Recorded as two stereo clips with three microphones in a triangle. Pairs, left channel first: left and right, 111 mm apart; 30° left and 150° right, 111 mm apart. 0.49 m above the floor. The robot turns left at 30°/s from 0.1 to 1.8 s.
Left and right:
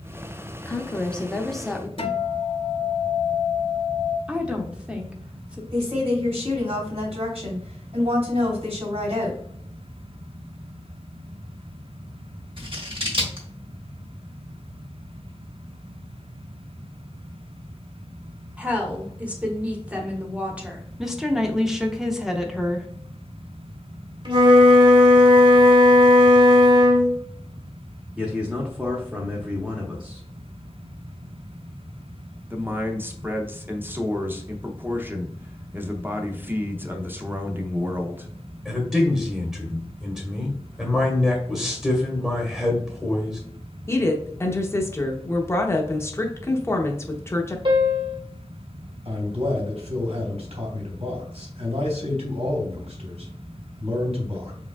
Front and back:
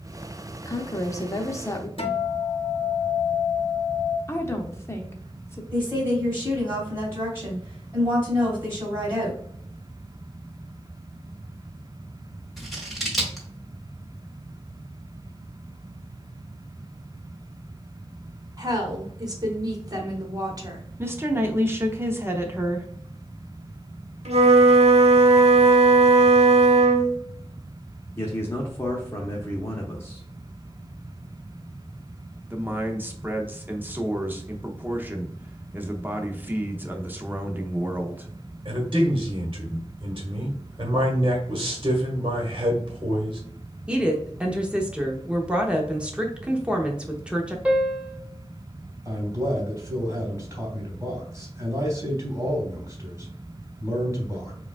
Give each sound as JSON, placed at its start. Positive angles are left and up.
{"t": 0.7, "sound": "a woman speaking", "azimuth_deg": 30, "distance_m": 0.7}
{"t": 2.0, "sound": "a guitar", "azimuth_deg": 60, "distance_m": 0.9}
{"t": 4.3, "sound": "a woman speaking", "azimuth_deg": -20, "distance_m": 0.9}
{"t": 5.7, "sound": "a woman speaking", "azimuth_deg": -85, "distance_m": 2.5}
{"t": 12.6, "sound": "scissors", "azimuth_deg": -60, "distance_m": 1.8}
{"t": 18.6, "sound": "a woman speaking", "azimuth_deg": -160, "distance_m": 1.2}
{"t": 21.0, "sound": "a woman speaking", "azimuth_deg": -170, "distance_m": 0.7}
{"t": 24.2, "sound": "a flute", "azimuth_deg": -135, "distance_m": 0.9}
{"t": 28.2, "sound": "a man speaking", "azimuth_deg": -20, "distance_m": 0.9}
{"t": 32.5, "sound": "a man speaking", "azimuth_deg": -115, "distance_m": 0.7}
{"t": 38.6, "sound": "a man speaking", "azimuth_deg": 175, "distance_m": 1.2}
{"t": 43.9, "sound": "a woman speaking", "azimuth_deg": 135, "distance_m": 0.8}
{"t": 47.6, "sound": "a piano", "azimuth_deg": -70, "distance_m": 0.9}
{"t": 49.0, "sound": "a man speaking", "azimuth_deg": -90, "distance_m": 2.5}